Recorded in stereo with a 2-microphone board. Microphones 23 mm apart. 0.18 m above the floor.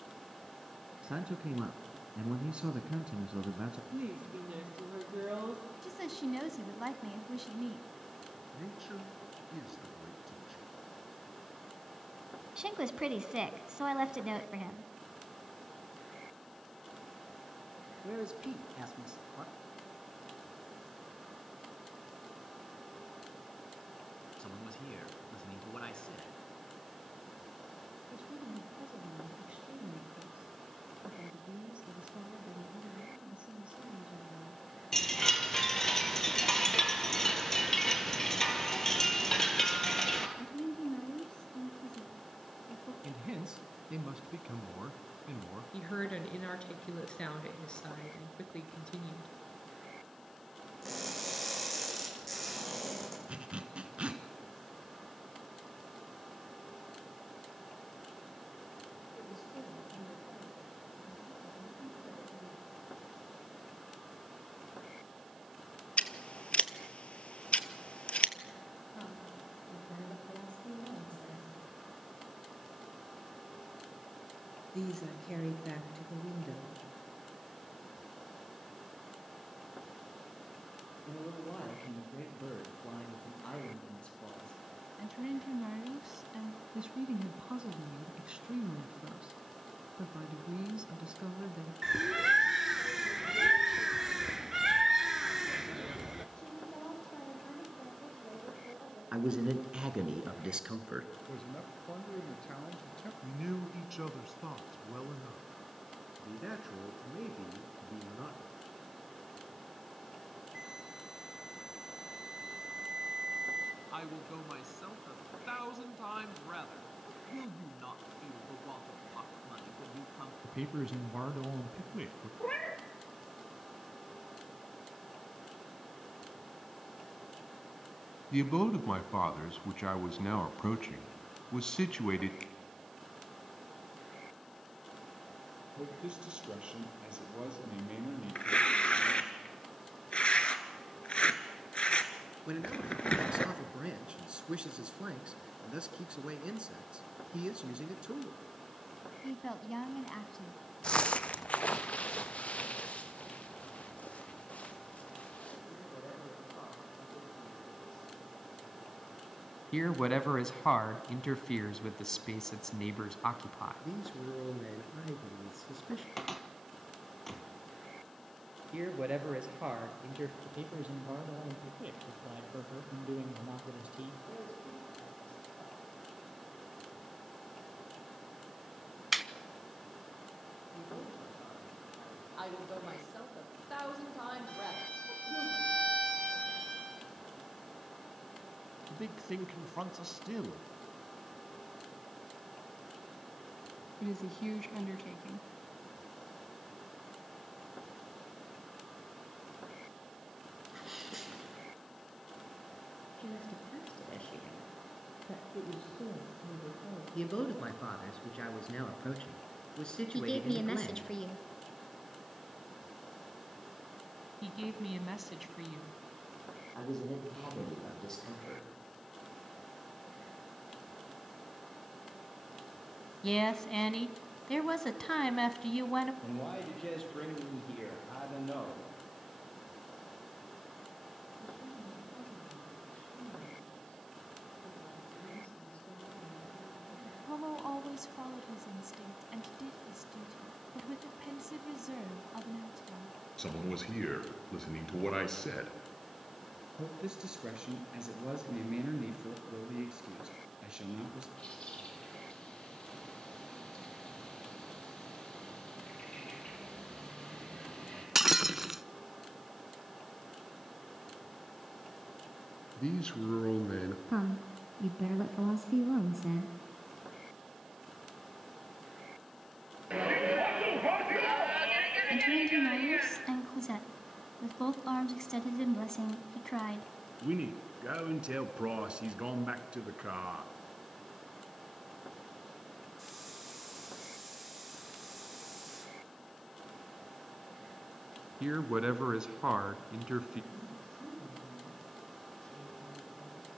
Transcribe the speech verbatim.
Sancho came up, and when he saw the curtains was about to... Please be nice to her, girl. Just as she knows he would like me if we should meet. Nature is the great teacher. Shank was pretty sick, so I left a note for him. Where is Pete? Asked Miss Clark. Someone was here, listening to what I said. It's really puzzling and extremely close. But by degrees, they discovered that he only lived in the same city as we were. It made him nice and pleasant. And hence, they must become more and more. He heard an inarticulate sound at his side and quickly continued. It was failing to neurologist, and I had nothing better to do. Huh. You've been it up the last few months, then. These I carried back to the window. In a little while came a great bird flying with an island in its claws. And turning to Marius, and this reading had puzzled me extremely at first, but by degrees I discovered that it... I was in an agony of discomfort. There's enough plunder in the town to tempt... We knew each other's thoughts well enough. To be natural, maybe to be monotonous. I will go myself a thousand times rather. But will you not feel the want of pocket money when you come... The papers in Bardol and Pickwick were... The abode of my fathers, which I was now approaching, was situated... Hope this discretion, as it was in a manner needful... When an elephant breaks off a branch and swishes his flanks, and thus keeps away insects, he is using a tool. He felt young and active. Here, whatever is hard interferes with the space its neighbors occupy. Here, whatever is hard interferes with the space its neighbors occupy. These rural men eyed me with suspicion. Here, whatever is hard, inter... The papers in Bardol and Pickwick replied for her from doing the knock with his teeth. Where is Pete? Asked Missus Clark. The abode of my fathers, which I was... I will go myself a thousand times rather. The big thing confronts us still. It is a huge undertaking. She must have passed it as she ran. But it was full to overflowing. The abode of my fathers, which I was now approaching, was situated in the glen. He gave me a message for you. He gave me a message for you. I was in an agony of discomfort. Yes, Annie. There was a time after you went... And why did you just bring me here? I don't know. This reading had puzzled me extremely close, but by degrees I discovered that he uttered no... Homo always followed his instinct and did his duty, but with the pensive reserve of an outlaw. Someone was here, listening to what I said. Hope this discretion, as it was in a manner needful, will be excused. I shall not... Res- These rural men... Come, you'd better let philosophy alone, Sam. And turning to Marius and Cosette, with both arms extended in blessing, he cried, Winnie, go and tell Price he's gone back to the car. Here, whatever is hard interferes...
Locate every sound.
1.0 s a man speaking: 50° right (ahead or behind), 1.4 m
3.9 s a woman speaking: 75° right (ahead or behind), 4.5 m
5.8 s a woman speaking: 5° right (ahead or behind), 1.4 m
8.5 s a man speaking: 5° right (ahead or behind), 2.5 m
12.6 s a woman speaking: 35° right (ahead or behind), 1.4 m
18.0 s a man speaking: 40° right (ahead or behind), 2 m
24.4 s a man speaking: 45° left (ahead or behind), 2.5 m
28.1 s a woman speaking: 60° right (ahead or behind), 5 m
34.9 s a chime: 20° left (ahead or behind), 3 m
40.4 s a woman speaking: 35° left (ahead or behind), 1.7 m
43.0 s a man speaking: 30° right (ahead or behind), 1.7 m
45.7 s a woman speaking: 45° left (ahead or behind), 2.5 m
50.8 s crushing: 5° left (ahead or behind), 9.5 m
53.3 s a zipper: 55° right (ahead or behind), 1.9 m
59.1 s a woman speaking: centre (ahead or behind), 9.5 m
66.0 s scissors: 65° left (ahead or behind), 0.9 m
68.9 s a woman speaking: 60° left (ahead or behind), 7.5 m
74.7 s a woman speaking: 15° left (ahead or behind), 3.5 m
81.1 s a man speaking: 45° left (ahead or behind), 4.5 m
85.0 s a woman speaking: 15° right (ahead or behind), 1.0 m
86.7 s a woman speaking: 45° right (ahead or behind), 1.9 m
91.8 s a bird: 20° right (ahead or behind), 1.4 m
96.3 s a woman speaking: 45° left (ahead or behind), 8.5 m
99.1 s a man speaking: 40° right (ahead or behind), 2.5 m
101.3 s a man speaking: 30° left (ahead or behind), 3 m
103.2 s a man speaking: 5° right (ahead or behind), 1.8 m
106.2 s a man speaking: 10° right (ahead or behind), 2.5 m
110.5 s a flute: 25° right (ahead or behind), 1.2 m
113.9 s a woman speaking: 10° right (ahead or behind), 1.9 m
120.4 s a man speaking: 20° right (ahead or behind), 1.4 m
122.4 s a cat meowing: 55° left (ahead or behind), 1.8 m
128.3 s a man speaking: 30° left (ahead or behind), 1.3 m
132.4 s a finger snap: 35° left (ahead or behind), 1.6 m
135.8 s a man speaking: 45° right (ahead or behind), 5 m
138.3 s tearing paper: 55° left (ahead or behind), 2 m
142.5 s a man speaking: 45° right (ahead or behind), 2 m
149.2 s a woman speaking: 20° left (ahead or behind), 1.3 m
150.8 s footsteps: 50° left (ahead or behind), 0.5 m; by 155.6 s 80° left, 4 m
155.7 s a man speaking: 60° left (ahead or behind), 8 m
159.7 s a man speaking: 20° left (ahead or behind), 1.4 m
163.8 s a man speaking: 5° right (ahead or behind), 2 m
166.2 s a cupboard door: 15° left (ahead or behind), 2.5 m
168.7 s a man speaking: 50° right (ahead or behind), 3.5 m
170.4 s a man speaking: 65° right (ahead or behind), 4.5 m
174.2 s a man speaking: 80° left, 10 m
179.1 s laughter: 5° right (ahead or behind), 1.5 m
180.7 s a man speaking: 65° left (ahead or behind), 7.5 m
182.3 s a woman speaking: centre (ahead or behind), 6 m
184.5 s a violin: 65° left (ahead or behind), 7 m
188.9 s a man speaking: 15° right (ahead or behind), 1.3 m
194.0 s a woman speaking: 15° left (ahead or behind), 1.2 m
200.7 s a sneeze: 15° right (ahead or behind), 3 m
203.2 s a woman speaking: 55° left (ahead or behind), 3.5 m
205.5 s a woman speaking: 55° left (ahead or behind), 5 m
207.1 s a man speaking: 40° left (ahead or behind), 2.5 m
210.1 s a woman speaking: 25° left (ahead or behind), 2 m
214.4 s a woman speaking: 5° right (ahead or behind), 1.6 m
216.8 s a man speaking: 25° left (ahead or behind), 7 m
223.2 s a woman speaking: 20° left (ahead or behind), 1.3 m
226.2 s a man speaking: 20° left (ahead or behind), 5.5 m
231.4 s a woman speaking: 80° left, 9 m
237.3 s a woman speaking: 20° right (ahead or behind), 1.6 m
243.4 s a man speaking: 20° left (ahead or behind), 3 m
246.8 s a man speaking: 30° right (ahead or behind), 3 m
251.4 s a bird: 55° left (ahead or behind), 5 m
258.1 s breaking glass: 15° right (ahead or behind), 0.6 m
262.8 s a man speaking: 35° left (ahead or behind), 2 m
264.1 s a woman speaking: centre (ahead or behind), 1.4 m
269.9 s a shout: 60° right (ahead or behind), 4 m
272.1 s a woman speaking: 25° left (ahead or behind), 1.4 m
277.2 s a man speaking: 50° right (ahead or behind), 2.0 m
283.0 s a hiss: centre (ahead or behind), 10 m
288.4 s a man speaking: 30° right (ahead or behind), 1.9 m
290.5 s a woman speaking: 45° left (ahead or behind), 8 m